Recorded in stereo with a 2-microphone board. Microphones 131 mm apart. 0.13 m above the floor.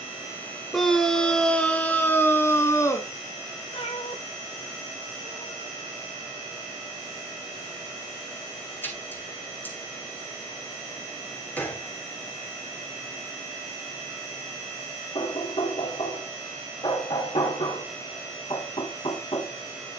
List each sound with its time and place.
0.7 s a scream: centre (ahead or behind), 1.8 m; by 3.1 s 20° left (ahead or behind), 1.3 m
3.7 s a cat meowing: 40° left (ahead or behind), 2 m
8.8 s a splash: 15° left (ahead or behind), 4 m
11.6 s a gunshot: 15° left (ahead or behind), 2.5 m
15.2 s knocking: 40° left (ahead or behind), 2.5 m